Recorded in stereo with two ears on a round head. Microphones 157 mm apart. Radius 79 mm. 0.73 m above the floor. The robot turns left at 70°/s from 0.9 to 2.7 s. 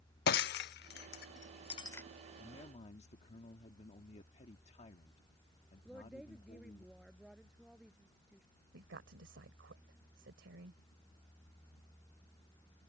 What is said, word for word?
In their minds, the Colonel had been only a petty tyrant. Lord David B. Rebois brought it to all these institutions. We've got to decide quick, said Terry.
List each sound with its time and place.
0.3 s breaking glass: 60° left (ahead or behind); by 2.0 s 10° left (ahead or behind)
2.4 s a man speaking: 20° left (ahead or behind); by 6.8 s 40° left (ahead or behind)
5.8 s a woman speaking: 5° right (ahead or behind)
8.7 s a woman speaking: 75° right (ahead or behind)